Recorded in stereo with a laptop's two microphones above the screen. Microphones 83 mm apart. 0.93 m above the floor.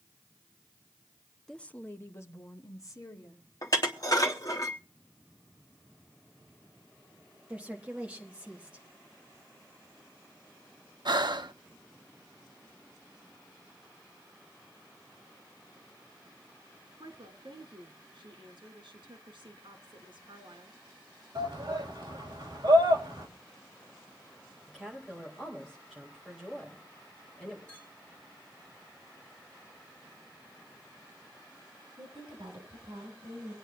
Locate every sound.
1.5 s a woman speaking: 5° left (ahead or behind), 0.5 m; by 3.4 s 45° left (ahead or behind), 1.7 m
3.6 s dishes clattering: 45° left (ahead or behind), 1.1 m
7.5 s a woman speaking: 15° right (ahead or behind), 1.9 m
11.1 s breathing: 60° right (ahead or behind), 0.5 m
16.9 s a woman speaking: 75° right (ahead or behind), 3 m
21.4 s a shout: 60° right (ahead or behind), 3 m
24.7 s a woman speaking: 5° left (ahead or behind), 4.5 m
27.7 s a clink: 20° left (ahead or behind), 4.5 m
32.0 s a woman speaking: 75° right (ahead or behind), 8.5 m